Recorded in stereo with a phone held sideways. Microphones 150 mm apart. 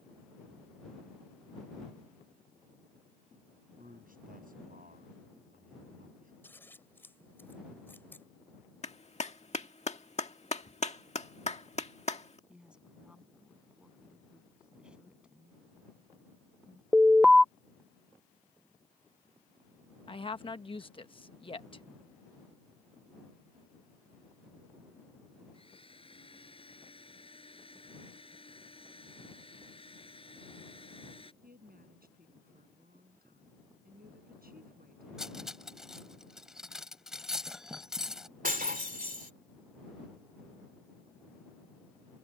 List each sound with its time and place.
3.8 s a man speaking: 70° right (ahead or behind)
6.4 s scissors: 15° left (ahead or behind)
8.8 s a clap: 50° left (ahead or behind)
12.5 s a woman speaking: 5° right (ahead or behind)
16.9 s an alarm: 5° right (ahead or behind)
20.1 s a woman speaking: 35° left (ahead or behind)
25.5 s a blender: 40° left (ahead or behind)
31.4 s a woman speaking: 85° right
35.2 s cutlery clinking: 5° right (ahead or behind)
38.4 s breaking glass: 70° right (ahead or behind)